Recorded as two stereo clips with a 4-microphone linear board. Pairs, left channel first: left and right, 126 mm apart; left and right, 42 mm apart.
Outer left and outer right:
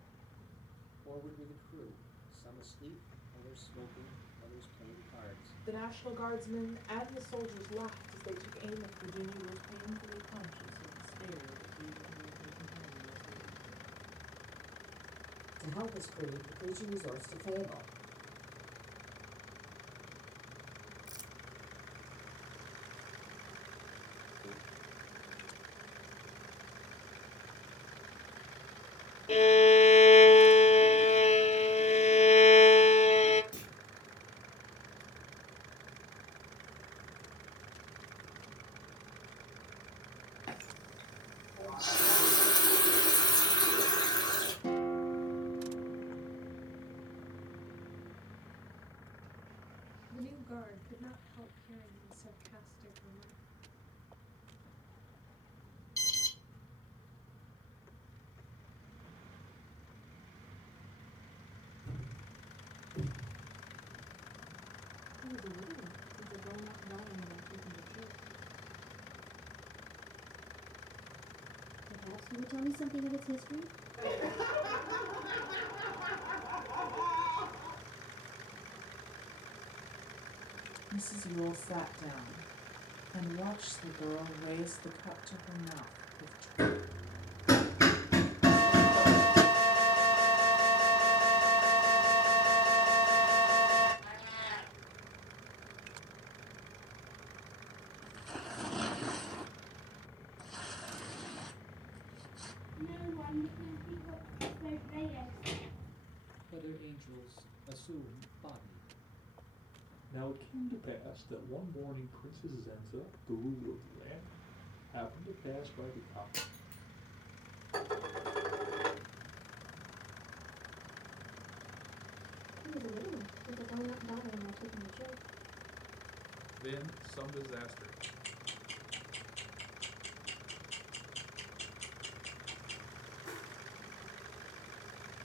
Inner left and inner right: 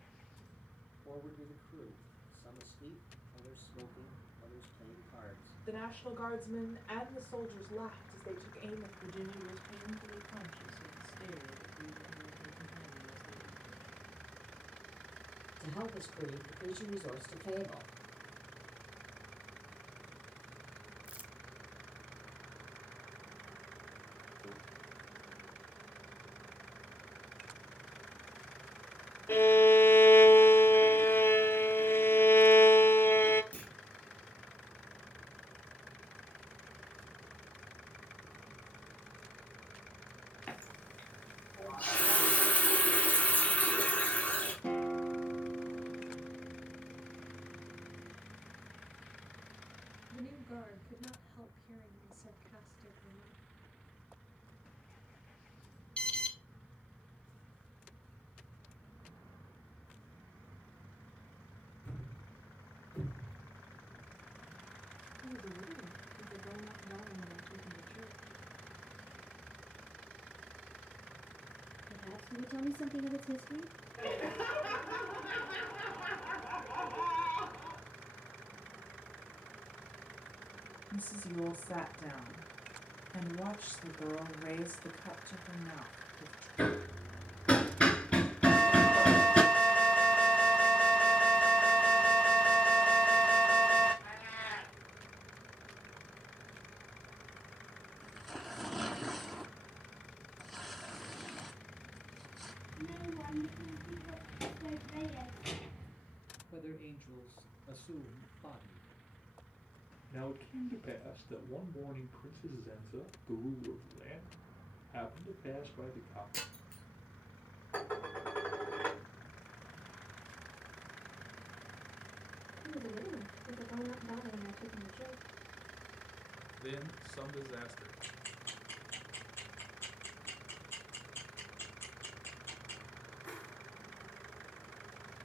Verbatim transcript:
Forward with the crew, some asleep, others smoking, others playing cards. The National Guardsmen and the soldiers laughed as they took aim at Virginia was painfully conscious of the stare that greeted her and her companion as they entered. To help us breathe, the creature resorts to fable. Could not help hearing the sarcastic remark. Oh, the living is a grown-up darling that I've taken to church. Perhaps you would tell me something of its history? Missus Yule sat down and watched the girl raise the cup to her mouth with tea. Other angels assume body. Now it came to pass that one morning Princess Zenza, the ruler of the land, happened to pass by the cottage. He was a little with a grown-up daughter and I took him to church. Then some disaster.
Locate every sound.
1.1 s a man speaking: 50° left (ahead or behind), 2.5 m
5.7 s a woman speaking: 35° left (ahead or behind), 4 m
9.0 s a woman speaking: 20° left (ahead or behind), 1.3 m
15.6 s a woman speaking: 25° left (ahead or behind), 3 m
21.1 s crumpling: 35° right (ahead or behind), 0.7 m
24.4 s a microwave: 45° left (ahead or behind), 3 m
29.3 s a violin: 65° left (ahead or behind), 0.5 m
33.5 s a clunk: 40° left (ahead or behind), 3 m
40.5 s a running tap: 35° left (ahead or behind), 1.9 m
44.6 s a guitar: 35° left (ahead or behind), 2.5 m
50.1 s a woman speaking: centre (ahead or behind), 1.9 m
56.0 s an alarm: 25° left (ahead or behind), 1.2 m
61.9 s a thud: 35° left (ahead or behind), 3.5 m
65.2 s a woman speaking: 25° left (ahead or behind), 1.7 m
71.9 s a woman speaking: 40° left (ahead or behind), 2 m
74.0 s laughter: 30° left (ahead or behind), 2 m
80.9 s a woman speaking: 45° left (ahead or behind), 2.5 m
86.6 s hammering: 25° left (ahead or behind), 1.4 m
88.4 s an alarm: 35° left (ahead or behind), 4 m
94.0 s a cat meowing: 45° left (ahead or behind), 2 m
98.0 s tearing paper: centre (ahead or behind), 0.9 m
102.7 s a child speaking: 5° left (ahead or behind), 2.5 m
106.5 s a man speaking: 35° left (ahead or behind), 1.6 m
110.1 s a man speaking: 40° left (ahead or behind), 2.5 m
116.3 s breaking glass: 5° left (ahead or behind), 3.5 m
117.7 s dishes clattering: 40° left (ahead or behind), 4.5 m
122.6 s a woman speaking: 50° left (ahead or behind), 4 m
126.6 s a man speaking: 5° left (ahead or behind), 1.3 m
128.0 s ticking: 65° left (ahead or behind), 2 m
133.2 s a whoosh: 45° left (ahead or behind), 5 m